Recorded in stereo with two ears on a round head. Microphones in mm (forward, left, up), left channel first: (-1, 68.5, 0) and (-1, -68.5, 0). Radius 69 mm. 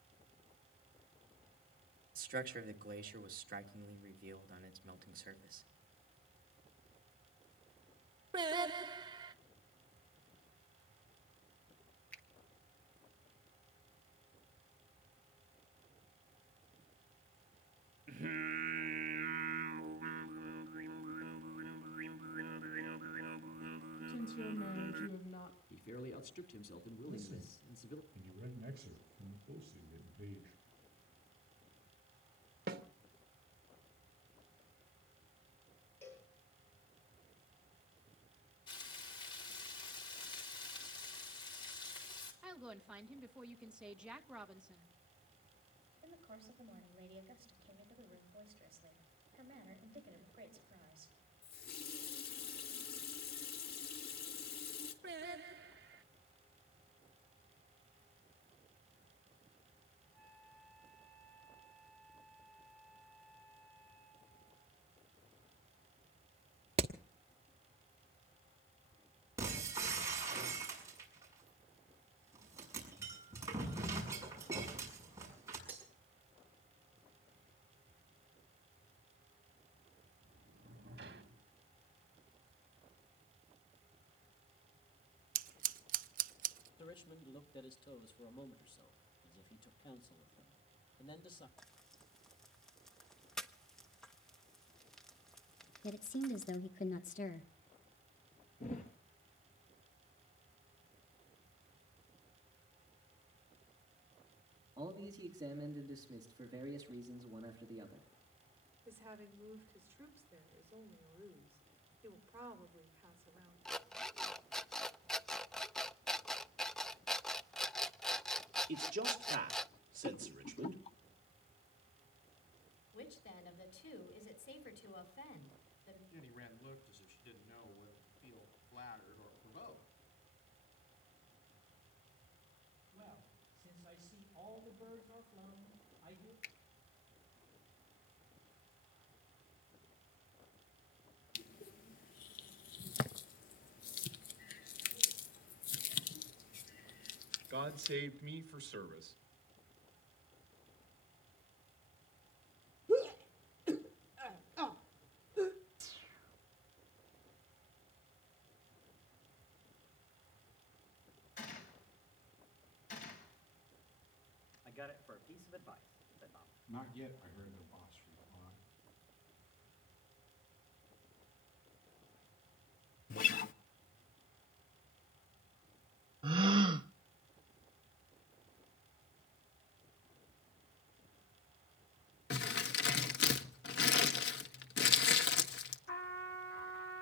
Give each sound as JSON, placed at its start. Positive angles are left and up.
{"t": 2.1, "sound": "a man speaking", "side_deg": -60, "distance_m": 1.9}
{"t": 8.3, "sound": "singing", "side_deg": -30, "distance_m": 0.6}
{"t": 12.1, "sound": "a finger snap", "side_deg": 10, "distance_m": 1.4}
{"t": 18.1, "sound": "singing", "side_deg": -55, "distance_m": 0.7}
{"t": 24.1, "sound": "a woman speaking", "side_deg": 60, "distance_m": 2.0}
{"t": 25.7, "sound": "a man speaking", "side_deg": 60, "distance_m": 3.0}
{"t": 27.0, "sound": "a man speaking", "side_deg": -65, "distance_m": 3.0}
{"t": 32.7, "sound": "a snare drum", "side_deg": -70, "distance_m": 1.5}
{"t": 36.0, "sound": "a cowbell", "side_deg": 15, "distance_m": 8.0}
{"t": 38.7, "sound": "frying", "side_deg": 30, "distance_m": 4.0}
{"t": 42.4, "sound": "a woman speaking", "side_deg": -5, "distance_m": 1.5}
{"t": 46.0, "sound": "a woman speaking", "side_deg": -40, "distance_m": 7.0}
{"t": 51.4, "sound": "a running tap", "side_deg": 65, "distance_m": 2.5}
{"t": 55.0, "sound": "singing", "side_deg": -75, "distance_m": 0.8}
{"t": 60.1, "sound": "a flute", "side_deg": 5, "distance_m": 7.0}
{"t": 66.8, "sound": "hammering", "side_deg": -40, "distance_m": 1.2}
{"t": 69.4, "sound": "breaking glass", "side_deg": -20, "distance_m": 6.5}
{"t": 75.7, "sound": "breaking glass", "side_deg": -10, "distance_m": 6.0}
{"t": 80.0, "sound": "a sliding door", "side_deg": -80, "distance_m": 2.0}
{"t": 85.3, "sound": "scissors", "side_deg": -55, "distance_m": 0.6}
{"t": 86.8, "sound": "a man speaking", "side_deg": 30, "distance_m": 1.9}
{"t": 91.6, "sound": "frying", "side_deg": 5, "distance_m": 1.1}
{"t": 95.8, "sound": "a woman speaking", "side_deg": 55, "distance_m": 1.0}
{"t": 98.6, "sound": "a thud", "side_deg": 55, "distance_m": 3.0}
{"t": 104.8, "sound": "a man speaking", "side_deg": -25, "distance_m": 2.5}
{"t": 108.8, "sound": "a woman speaking", "side_deg": -15, "distance_m": 4.0}
{"t": 113.7, "sound": "an alarm clock", "side_deg": 5, "distance_m": 0.5}
{"t": 118.7, "sound": "a man speaking", "side_deg": -55, "distance_m": 1.9}
{"t": 120.0, "sound": "a rattle", "side_deg": 40, "distance_m": 0.6}
{"t": 122.9, "sound": "a woman speaking", "side_deg": 75, "distance_m": 4.0}
{"t": 126.1, "sound": "a man speaking", "side_deg": 70, "distance_m": 3.5}
{"t": 132.9, "sound": "a man speaking", "side_deg": -25, "distance_m": 6.0}
{"t": 136.4, "sound": "a finger snap", "side_deg": 60, "distance_m": 1.1}
{"t": 141.3, "sound": "crushing", "side_deg": 60, "distance_m": 0.7}
{"t": 147.5, "sound": "a man speaking", "side_deg": -75, "distance_m": 1.7}
{"t": 152.9, "sound": "a shout", "side_deg": -10, "distance_m": 0.6}
{"t": 155.8, "sound": "a whoosh", "side_deg": -20, "distance_m": 1.7}
{"t": 161.4, "sound": "a gunshot", "side_deg": 55, "distance_m": 6.0}
{"t": 164.7, "sound": "a man speaking", "side_deg": 10, "distance_m": 3.0}
{"t": 166.7, "sound": "a man speaking", "side_deg": 35, "distance_m": 9.5}
{"t": 173.1, "sound": "a guitar", "side_deg": 55, "distance_m": 0.5}
{"t": 176.2, "sound": "a gasp", "side_deg": -30, "distance_m": 0.6}
{"t": 182.3, "sound": "crumpling", "side_deg": 80, "distance_m": 1.6}
{"t": 185.9, "sound": "a trumpet", "side_deg": 75, "distance_m": 1.7}